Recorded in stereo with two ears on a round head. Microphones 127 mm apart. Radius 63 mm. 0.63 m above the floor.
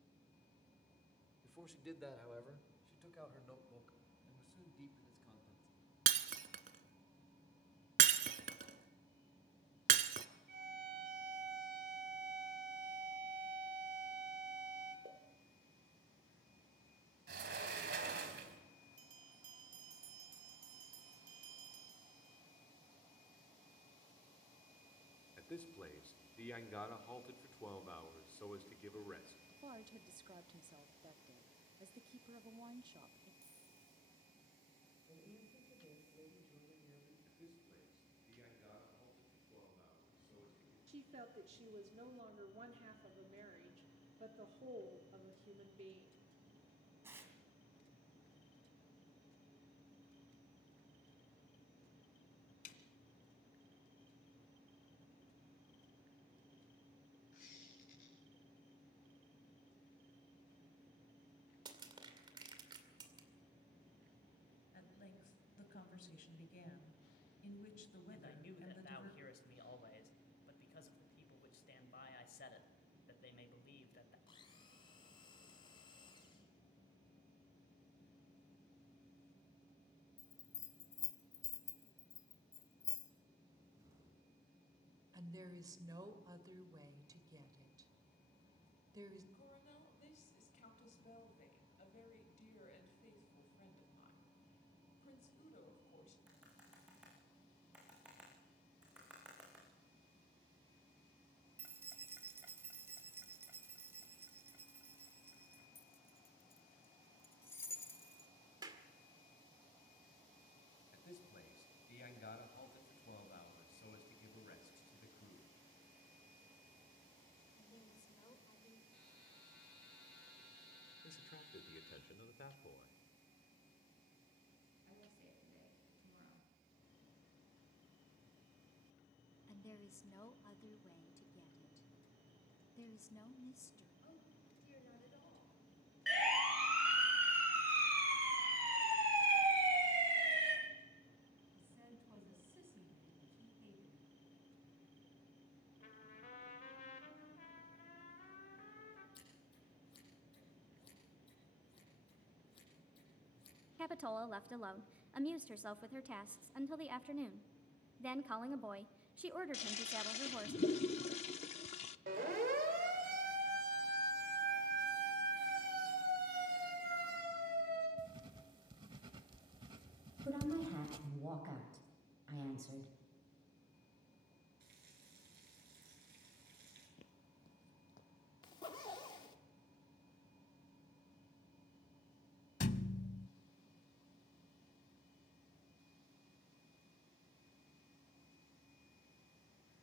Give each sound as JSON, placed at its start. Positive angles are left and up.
{"t": 1.4, "sound": "a man speaking", "side_deg": 0, "distance_m": 1.4}
{"t": 6.1, "sound": "breaking glass", "side_deg": -60, "distance_m": 1.0}
{"t": 10.5, "sound": "a violin", "side_deg": -70, "distance_m": 5.0}
{"t": 15.1, "sound": "a pop", "side_deg": -65, "distance_m": 1.6}
{"t": 17.3, "sound": "a sliding door", "side_deg": -80, "distance_m": 3.0}
{"t": 19.0, "sound": "a bell", "side_deg": -55, "distance_m": 2.5}
{"t": 25.4, "sound": "a man speaking", "side_deg": 10, "distance_m": 1.7}
{"t": 29.5, "sound": "a woman speaking", "side_deg": -35, "distance_m": 0.8}
{"t": 33.4, "sound": "a dropped coin", "side_deg": -25, "distance_m": 10.0}
{"t": 35.1, "sound": "a woman speaking", "side_deg": -10, "distance_m": 3.5}
{"t": 37.2, "sound": "a man speaking", "side_deg": -10, "distance_m": 9.0}
{"t": 40.9, "sound": "a woman speaking", "side_deg": -45, "distance_m": 1.5}
{"t": 47.0, "sound": "tearing paper", "side_deg": -15, "distance_m": 3.0}
{"t": 52.6, "sound": "a snare drum", "side_deg": 65, "distance_m": 2.0}
{"t": 57.3, "sound": "a squeak", "side_deg": 60, "distance_m": 7.0}
{"t": 61.6, "sound": "crushing", "side_deg": -30, "distance_m": 2.5}
{"t": 64.7, "sound": "a woman speaking", "side_deg": 65, "distance_m": 3.0}
{"t": 68.1, "sound": "a man speaking", "side_deg": 70, "distance_m": 2.5}
{"t": 74.3, "sound": "a blender", "side_deg": 35, "distance_m": 4.0}
{"t": 80.2, "sound": "a bell", "side_deg": 25, "distance_m": 1.9}
{"t": 83.5, "sound": "a cupboard door", "side_deg": -25, "distance_m": 5.0}
{"t": 85.1, "sound": "a woman speaking", "side_deg": -25, "distance_m": 2.5}
{"t": 89.3, "sound": "a woman speaking", "side_deg": 55, "distance_m": 3.0}
{"t": 96.3, "sound": "typing on a keyboard", "side_deg": -5, "distance_m": 8.0}
{"t": 101.6, "sound": "keys jangling", "side_deg": -20, "distance_m": 2.0}
{"t": 105.8, "sound": "keys jangling", "side_deg": 20, "distance_m": 1.6}
{"t": 108.6, "sound": "a clap", "side_deg": -30, "distance_m": 1.9}
{"t": 110.9, "sound": "a man speaking", "side_deg": 70, "distance_m": 3.5}
{"t": 117.5, "sound": "a woman speaking", "side_deg": 30, "distance_m": 2.5}
{"t": 118.9, "sound": "a buzzer", "side_deg": 5, "distance_m": 8.5}
{"t": 121.0, "sound": "a man speaking", "side_deg": 70, "distance_m": 1.5}
{"t": 124.8, "sound": "a woman speaking", "side_deg": -70, "distance_m": 6.5}
{"t": 129.5, "sound": "a woman speaking", "side_deg": 20, "distance_m": 0.8}
{"t": 134.0, "sound": "a woman speaking", "side_deg": 65, "distance_m": 3.5}
{"t": 136.1, "sound": "a siren", "side_deg": 0, "distance_m": 8.0}
{"t": 141.5, "sound": "a woman speaking", "side_deg": -15, "distance_m": 4.5}
{"t": 145.8, "sound": "a trumpet", "side_deg": 55, "distance_m": 3.0}
{"t": 149.2, "sound": "scissors", "side_deg": 40, "distance_m": 8.0}
{"t": 153.8, "sound": "a woman speaking", "side_deg": -10, "distance_m": 0.8}
{"t": 159.5, "sound": "a toilet flushing", "side_deg": 45, "distance_m": 0.6}
{"t": 162.1, "sound": "a siren", "side_deg": -65, "distance_m": 3.0}
{"t": 168.0, "sound": "writing", "side_deg": -35, "distance_m": 0.8}
{"t": 170.2, "sound": "a woman speaking", "side_deg": -20, "distance_m": 3.0}
{"t": 174.6, "sound": "a running tap", "side_deg": -75, "distance_m": 7.5}
{"t": 177.0, "sound": "footsteps", "side_deg": 50, "distance_m": 0.9}
{"t": 178.4, "sound": "a zipper", "side_deg": 30, "distance_m": 1.6}
{"t": 182.6, "sound": "a thud", "side_deg": 55, "distance_m": 0.7}